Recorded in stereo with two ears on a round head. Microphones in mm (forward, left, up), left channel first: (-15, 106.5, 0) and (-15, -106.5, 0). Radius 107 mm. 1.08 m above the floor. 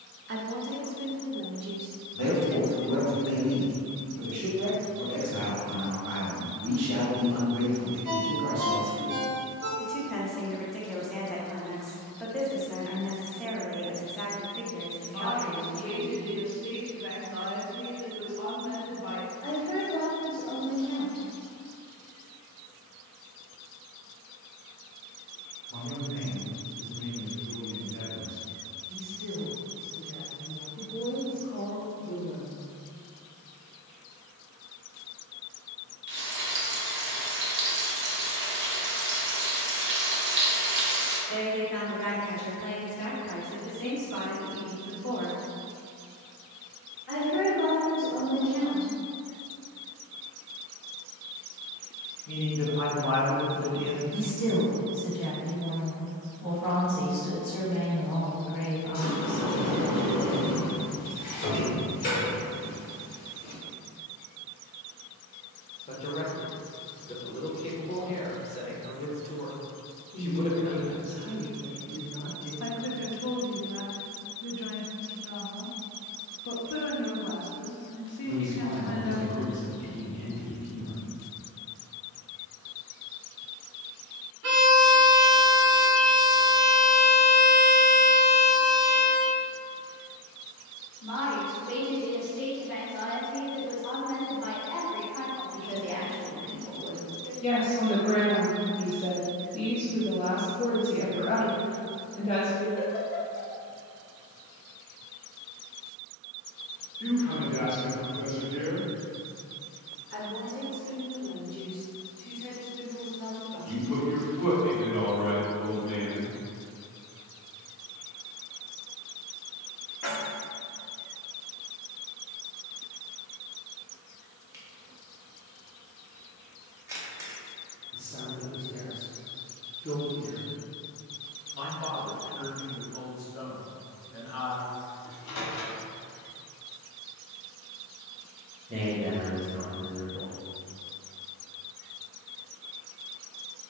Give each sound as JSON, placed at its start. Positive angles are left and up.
{"t": 0.3, "sound": "a woman speaking", "side_deg": -45, "distance_m": 0.5}
{"t": 2.1, "sound": "a man speaking", "side_deg": -75, "distance_m": 1.0}
{"t": 8.1, "sound": "a ringtone", "side_deg": -50, "distance_m": 0.8}
{"t": 9.8, "sound": "a woman speaking", "side_deg": 0, "distance_m": 0.7}
{"t": 15.1, "sound": "a woman speaking", "side_deg": 50, "distance_m": 1.4}
{"t": 19.4, "sound": "a woman speaking", "side_deg": 20, "distance_m": 1.0}
{"t": 25.7, "sound": "a man speaking", "side_deg": 35, "distance_m": 1.4}
{"t": 28.9, "sound": "a woman speaking", "side_deg": -40, "distance_m": 0.9}
{"t": 30.8, "sound": "a woman speaking", "side_deg": 35, "distance_m": 0.7}
{"t": 36.1, "sound": "frying", "side_deg": -50, "distance_m": 0.8}
{"t": 41.3, "sound": "a woman speaking", "side_deg": 70, "distance_m": 1.5}
{"t": 47.1, "sound": "a woman speaking", "side_deg": 40, "distance_m": 1.3}
{"t": 52.3, "sound": "a man speaking", "side_deg": 50, "distance_m": 0.7}
{"t": 54.1, "sound": "a woman speaking", "side_deg": 70, "distance_m": 1.3}
{"t": 58.9, "sound": "a sliding door", "side_deg": 40, "distance_m": 1.0}
{"t": 65.9, "sound": "a man speaking", "side_deg": 30, "distance_m": 0.8}
{"t": 70.1, "sound": "a woman speaking", "side_deg": 70, "distance_m": 1.3}
{"t": 72.6, "sound": "a woman speaking", "side_deg": 50, "distance_m": 0.6}
{"t": 78.2, "sound": "a man speaking", "side_deg": 30, "distance_m": 1.4}
{"t": 84.4, "sound": "a violin", "side_deg": -50, "distance_m": 1.2}
{"t": 91.0, "sound": "a woman speaking", "side_deg": 80, "distance_m": 1.5}
{"t": 95.5, "sound": "a woman speaking", "side_deg": -30, "distance_m": 1.1}
{"t": 97.4, "sound": "a woman speaking", "side_deg": 20, "distance_m": 1.0}
{"t": 102.6, "sound": "a giggle", "side_deg": 35, "distance_m": 0.7}
{"t": 107.0, "sound": "a man speaking", "side_deg": 60, "distance_m": 1.3}
{"t": 110.1, "sound": "a woman speaking", "side_deg": 40, "distance_m": 1.4}
{"t": 113.7, "sound": "a man speaking", "side_deg": 70, "distance_m": 1.4}
{"t": 120.0, "sound": "keys jangling", "side_deg": 70, "distance_m": 1.4}
{"t": 124.5, "sound": "a camera shutter", "side_deg": -10, "distance_m": 0.7}
{"t": 127.9, "sound": "a man speaking", "side_deg": 20, "distance_m": 0.6}
{"t": 131.5, "sound": "a man speaking", "side_deg": 55, "distance_m": 0.9}
{"t": 135.0, "sound": "a microwave", "side_deg": 85, "distance_m": 0.8}
{"t": 138.7, "sound": "a man speaking", "side_deg": -30, "distance_m": 0.8}